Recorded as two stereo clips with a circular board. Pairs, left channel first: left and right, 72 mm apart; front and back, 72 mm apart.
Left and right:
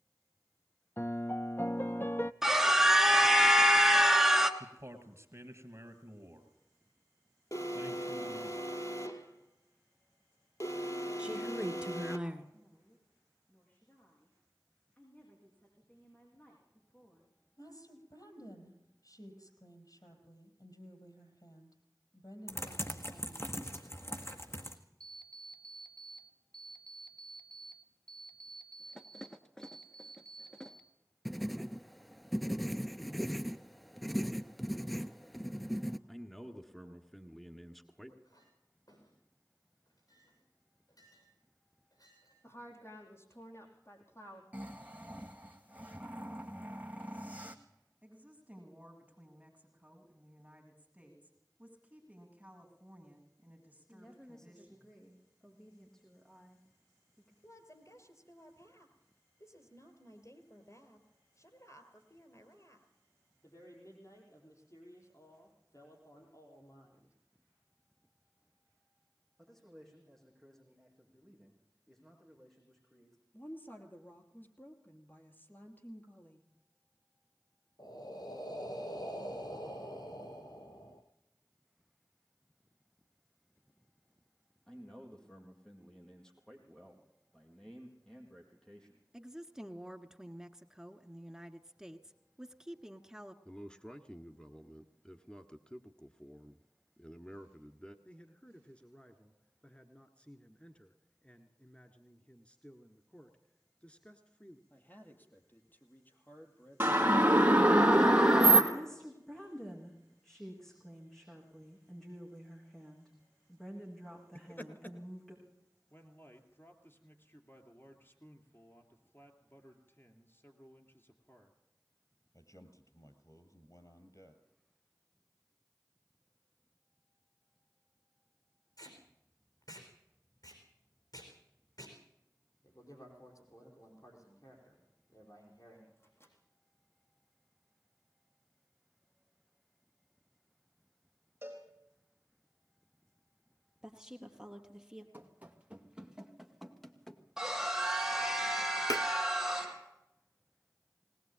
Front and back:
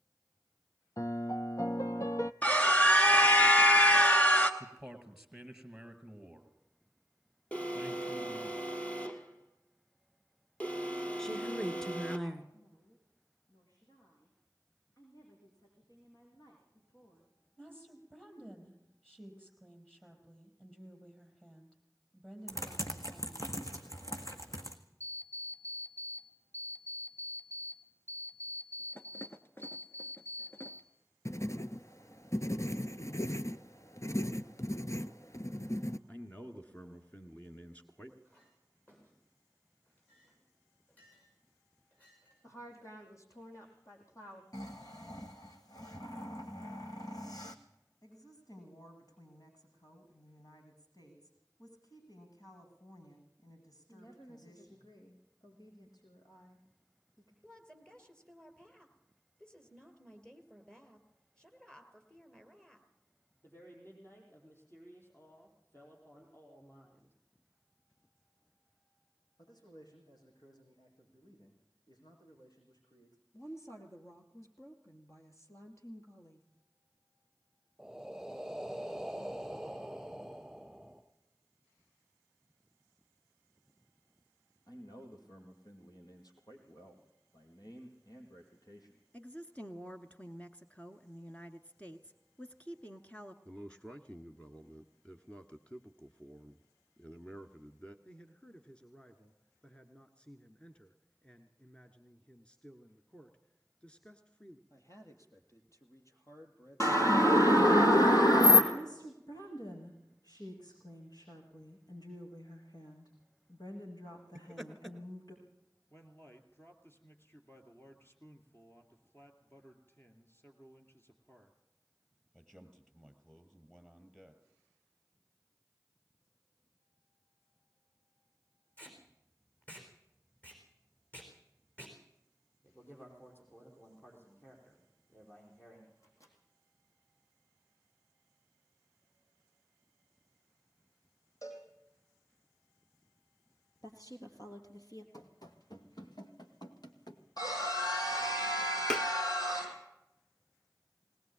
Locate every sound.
1.0 s a piano: 35° left, 0.6 m
2.4 s a scream: 20° right, 1.1 m
4.6 s a man speaking: 100° right, 2.5 m
7.5 s an alarm: 65° left, 1.6 m
11.2 s a woman speaking: 65° right, 1.3 m
12.5 s a woman speaking: 20° left, 6 m
17.6 s a woman speaking: 75° left, 4 m
22.5 s typing on a keyboard: 40° left, 1.7 m
25.0 s an alarm clock: 15° left, 1.0 m
31.2 s writing: straight ahead, 0.7 m
36.1 s a man speaking: 5° left, 1.5 m
38.2 s a clink: 65° left, 7.5 m
42.4 s a woman speaking: 40° left, 5 m
44.5 s snoring: 25° right, 1.8 m
48.0 s a woman speaking: 20° right, 7 m
53.9 s a woman speaking: 5° left, 6 m
57.4 s a woman speaking: 75° left, 2.5 m
63.4 s a man speaking: 50° left, 4.5 m
69.4 s a man speaking: 5° left, 7 m
73.3 s a woman speaking: 35° left, 3 m
77.8 s breathing: 95° left, 4 m
84.7 s a man speaking: 10° left, 4 m
89.1 s a woman speaking: 30° right, 1.1 m
93.5 s a man speaking: 40° left, 1.2 m
98.0 s a man speaking: 45° left, 1.3 m
104.7 s a man speaking: 30° left, 2.5 m
106.8 s a siren: 40° right, 2 m; by 108.6 s 15° right, 3 m
108.7 s a woman speaking: 5° left, 7 m
114.3 s laughter: 80° left, 1.8 m
115.9 s a man speaking: 45° left, 2.5 m
122.3 s a man speaking: 80° left, 2.5 m
128.8 s tape being pulled: 65° left, 4.5 m
132.6 s a man speaking: 55° left, 5.5 m
136.0 s a microwave: 40° left, 3.5 m
141.4 s a cowbell: 35° right, 4.5 m
143.8 s a woman speaking: 15° right, 3 m
145.1 s running footsteps: 30° right, 2.5 m; by 147.2 s 10° left, 2 m
147.4 s a scream: 10° right, 4.5 m
148.9 s tapping: 75° left, 0.7 m